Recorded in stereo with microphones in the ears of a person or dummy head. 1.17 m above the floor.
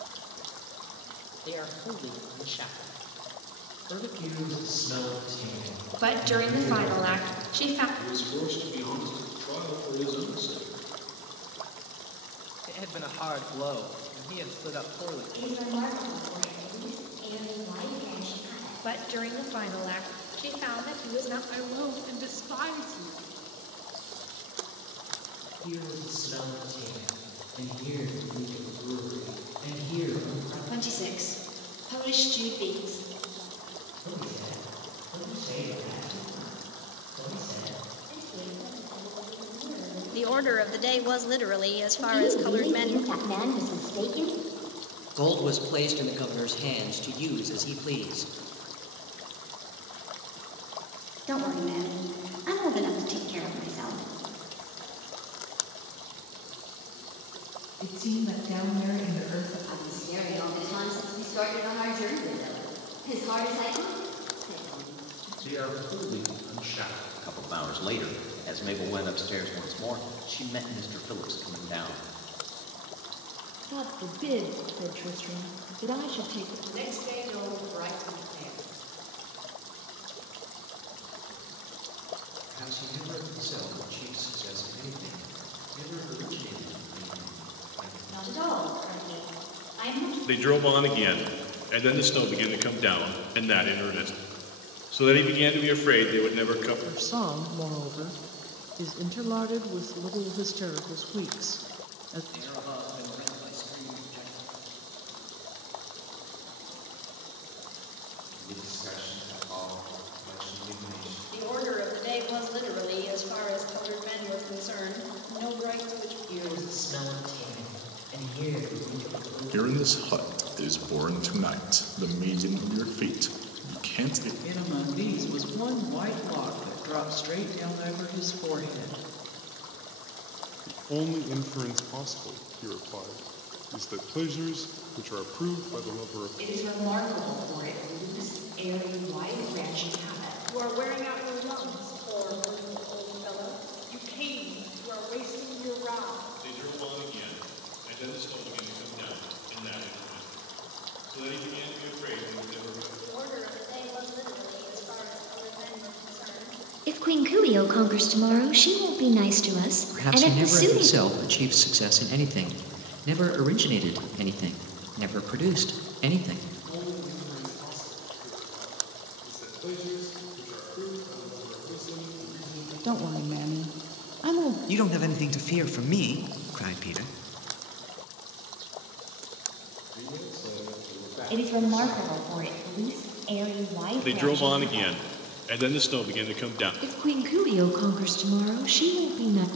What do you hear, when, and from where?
1.4 s a man speaking: 25° left (ahead or behind), 1.3 m
4.2 s a man speaking: 70° left (ahead or behind), 5.5 m
6.0 s a woman speaking: 85° right, 1.4 m
8.0 s a man speaking: 35° left (ahead or behind), 4 m
12.7 s a man speaking: 15° left (ahead or behind), 1.1 m
15.3 s a woman speaking: 80° left, 5 m
18.8 s a woman speaking: 40° left (ahead or behind), 1.2 m
21.5 s a woman speaking: 60° right (ahead or behind), 1.2 m
25.6 s a man speaking: 80° left, 4 m
30.7 s a woman speaking: 35° left (ahead or behind), 3 m
34.0 s a man speaking: 50° right (ahead or behind), 4.5 m
38.1 s a woman speaking: 15° right (ahead or behind), 4 m
40.1 s a woman speaking: 70° left (ahead or behind), 0.5 m
42.0 s a woman speaking: 15° left (ahead or behind), 1.7 m
45.2 s a man speaking: 75° left (ahead or behind), 1.3 m
51.3 s a woman speaking: 5° right (ahead or behind), 3 m
57.8 s a woman speaking: 90° left, 4 m
59.7 s a woman speaking: 75° left (ahead or behind), 2.5 m
65.4 s a man speaking: 80° left, 2.5 m
67.2 s a man speaking: 20° left (ahead or behind), 1.6 m
73.7 s a woman speaking: 30° right (ahead or behind), 0.8 m
76.7 s a woman speaking: 45° right (ahead or behind), 4 m
82.5 s a man speaking: 15° right (ahead or behind), 4 m
88.1 s a woman speaking: 45° left (ahead or behind), 4.5 m
90.3 s a man speaking: 65° left (ahead or behind), 1.1 m
96.8 s a woman speaking: 15° right (ahead or behind), 0.6 m
102.3 s a man speaking: 75° left (ahead or behind), 4 m
108.4 s a man speaking: 5° left (ahead or behind), 2.5 m
111.3 s a woman speaking: 50° left (ahead or behind), 2.5 m
116.3 s a man speaking: 60° left (ahead or behind), 4.5 m
119.5 s a man speaking: 80° right, 0.9 m
124.4 s a woman speaking: 70° left (ahead or behind), 1.9 m
130.7 s a man speaking: centre (ahead or behind), 0.5 m
136.4 s a woman speaking: 35° right (ahead or behind), 4.5 m
140.5 s a woman speaking: 45° left (ahead or behind), 3 m
146.4 s a man speaking: 60° left (ahead or behind), 4.5 m
153.0 s a woman speaking: 85° left, 5 m
156.9 s a woman speaking: 45° right (ahead or behind), 0.8 m
159.9 s a man speaking: 70° right (ahead or behind), 0.7 m
166.4 s a man speaking: 60° left (ahead or behind), 3.5 m
172.8 s a woman speaking: 25° right (ahead or behind), 0.6 m
174.7 s a man speaking: 80° left, 0.8 m
179.9 s a man speaking: 65° left (ahead or behind), 1.8 m
181.3 s a woman speaking: 30° right (ahead or behind), 1.2 m
184.0 s a man speaking: 5° left (ahead or behind), 0.6 m
186.8 s a woman speaking: 40° right (ahead or behind), 0.7 m